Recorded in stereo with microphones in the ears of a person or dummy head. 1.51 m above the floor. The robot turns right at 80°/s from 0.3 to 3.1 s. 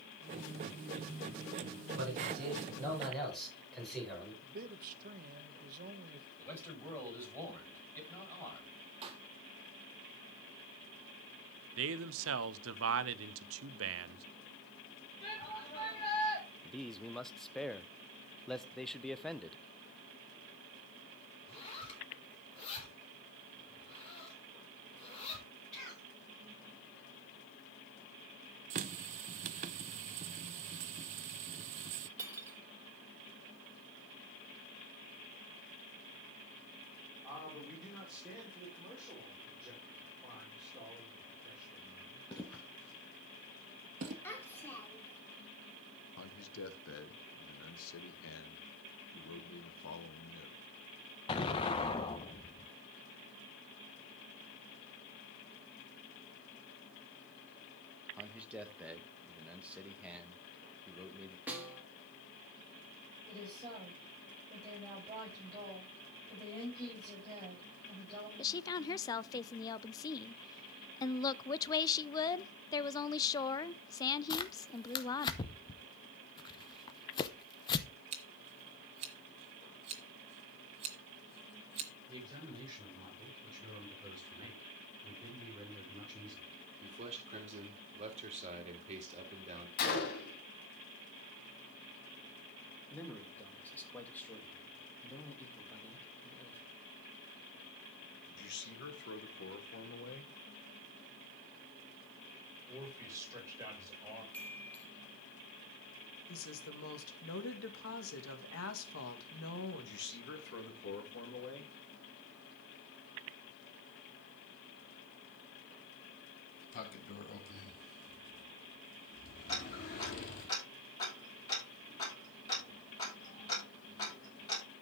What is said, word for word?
But it seems no man else can see her. A bit of strand is only if the Western world is warned, if not armed. They themselves divided into two bands. These we must spare, lest they should be offended. We do not stand for the commercial objective of crime, stalling, and professional men. On his deathbed, in an unsteady hand, he wrote me the following note. On his deathbed, in an unsteady hand, he wrote me the... It is so, but they are now bright and dull. The Yankees are dead, and the dog... But she found herself facing the open sea. And look which way she would, there was only shore, sand heaps, and blue water. The examination of my book, which Neuron proposed to make, would then be rendered much easier. He flushed crimson, left her side, and paced up and down. Memory of dogs is quite extraordinary. No one equal by that. Did you see her throw the chloroform away? Orpheus stretched out his arm. This is the most noted deposit of asphalt known. Did you see her throw the chloroform away? Pocket door opening.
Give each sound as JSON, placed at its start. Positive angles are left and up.
{"t": 2.0, "sound": "a man speaking", "azimuth_deg": -90, "distance_m": 7.5}
{"t": 4.4, "sound": "a man speaking", "side_deg": -50, "distance_m": 1.3}
{"t": 6.4, "sound": "a man speaking", "side_deg": 10, "distance_m": 8.5}
{"t": 9.0, "sound": "a pop", "side_deg": -30, "distance_m": 1.5}
{"t": 11.8, "sound": "a man speaking", "side_deg": -70, "distance_m": 0.8}
{"t": 15.2, "sound": "a shout", "side_deg": 20, "distance_m": 6.0}
{"t": 16.6, "sound": "a man speaking", "side_deg": 0, "distance_m": 0.6}
{"t": 21.5, "sound": "a zipper", "side_deg": 30, "distance_m": 5.0}
{"t": 25.7, "sound": "a cough", "side_deg": 5, "distance_m": 8.5}
{"t": 28.7, "sound": "a running tap", "side_deg": -35, "distance_m": 0.6}
{"t": 32.2, "sound": "cutlery clinking", "side_deg": -15, "distance_m": 1.2}
{"t": 37.2, "sound": "a man speaking", "side_deg": -5, "distance_m": 5.0}
{"t": 42.3, "sound": "footsteps", "side_deg": 15, "distance_m": 1.5}
{"t": 44.2, "sound": "a child speaking", "side_deg": 15, "distance_m": 3.5}
{"t": 46.2, "sound": "a man speaking", "side_deg": 80, "distance_m": 1.3}
{"t": 51.3, "sound": "an explosion", "side_deg": 25, "distance_m": 0.8}
{"t": 58.2, "sound": "a man speaking", "side_deg": -5, "distance_m": 1.5}
{"t": 61.5, "sound": "a snare drum", "side_deg": -10, "distance_m": 2.5}
{"t": 63.3, "sound": "a woman speaking", "side_deg": -20, "distance_m": 7.0}
{"t": 68.4, "sound": "a woman speaking", "side_deg": 25, "distance_m": 0.5}
{"t": 74.3, "sound": "tearing paper", "side_deg": 25, "distance_m": 0.8}
{"t": 78.1, "sound": "scissors", "side_deg": -35, "distance_m": 2.0}
{"t": 82.1, "sound": "a man speaking", "side_deg": -25, "distance_m": 7.5}
{"t": 86.8, "sound": "a man speaking", "side_deg": -35, "distance_m": 2.5}
{"t": 89.8, "sound": "a gunshot", "side_deg": 55, "distance_m": 3.0}
{"t": 92.9, "sound": "a man speaking", "side_deg": 10, "distance_m": 2.5}
{"t": 98.3, "sound": "a man speaking", "side_deg": 55, "distance_m": 1.7}
{"t": 102.7, "sound": "a man speaking", "side_deg": -15, "distance_m": 5.5}
{"t": 104.3, "sound": "a chime", "side_deg": 10, "distance_m": 2.0}
{"t": 106.3, "sound": "a woman speaking", "side_deg": 85, "distance_m": 1.9}
{"t": 109.8, "sound": "a man speaking", "side_deg": 60, "distance_m": 2.5}
{"t": 116.6, "sound": "a sliding door", "side_deg": 45, "distance_m": 1.4}
{"t": 119.5, "sound": "ticking", "side_deg": 20, "distance_m": 6.0}